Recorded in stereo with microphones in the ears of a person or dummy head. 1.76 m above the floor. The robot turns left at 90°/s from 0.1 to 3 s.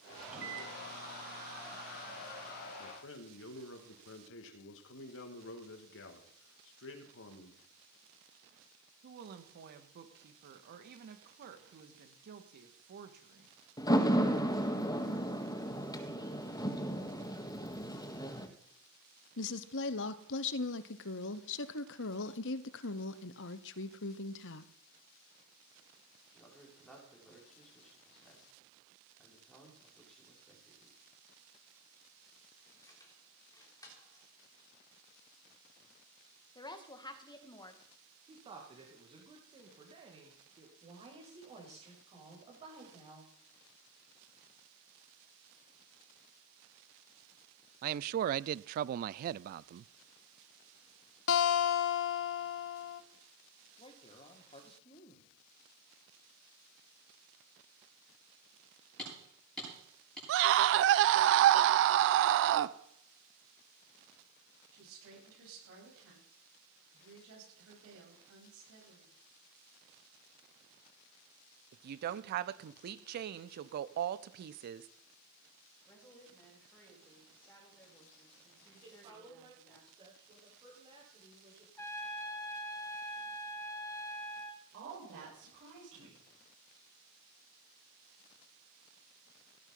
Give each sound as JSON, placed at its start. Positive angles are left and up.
{"t": 0.2, "sound": "a microwave", "azimuth_deg": 0, "distance_m": 1.8}
{"t": 2.8, "sound": "a man speaking", "side_deg": 70, "distance_m": 1.7}
{"t": 9.0, "sound": "a woman speaking", "side_deg": -55, "distance_m": 2.0}
{"t": 13.8, "sound": "a door slam", "side_deg": 20, "distance_m": 1.7}
{"t": 19.4, "sound": "a woman speaking", "side_deg": 65, "distance_m": 1.1}
{"t": 26.3, "sound": "a man speaking", "side_deg": 5, "distance_m": 5.5}
{"t": 32.7, "sound": "keys jangling", "side_deg": 20, "distance_m": 3.5}
{"t": 36.5, "sound": "a woman speaking", "side_deg": 25, "distance_m": 2.0}
{"t": 38.3, "sound": "a man speaking", "side_deg": -30, "distance_m": 2.5}
{"t": 40.8, "sound": "a woman speaking", "side_deg": -30, "distance_m": 7.0}
{"t": 47.8, "sound": "a man speaking", "side_deg": -50, "distance_m": 0.5}
{"t": 51.3, "sound": "a guitar", "side_deg": 70, "distance_m": 0.8}
{"t": 53.8, "sound": "a man speaking", "side_deg": 30, "distance_m": 2.5}
{"t": 59.0, "sound": "hammering", "side_deg": 5, "distance_m": 8.5}
{"t": 60.3, "sound": "a scream", "side_deg": -65, "distance_m": 0.8}
{"t": 64.7, "sound": "a woman speaking", "side_deg": -80, "distance_m": 9.5}
{"t": 71.7, "sound": "a woman speaking", "side_deg": -55, "distance_m": 0.9}
{"t": 75.9, "sound": "a woman speaking", "side_deg": 10, "distance_m": 7.5}
{"t": 78.8, "sound": "a woman speaking", "side_deg": -30, "distance_m": 7.0}
{"t": 81.8, "sound": "a trumpet", "side_deg": 15, "distance_m": 1.7}
{"t": 84.7, "sound": "a woman speaking", "side_deg": -75, "distance_m": 8.0}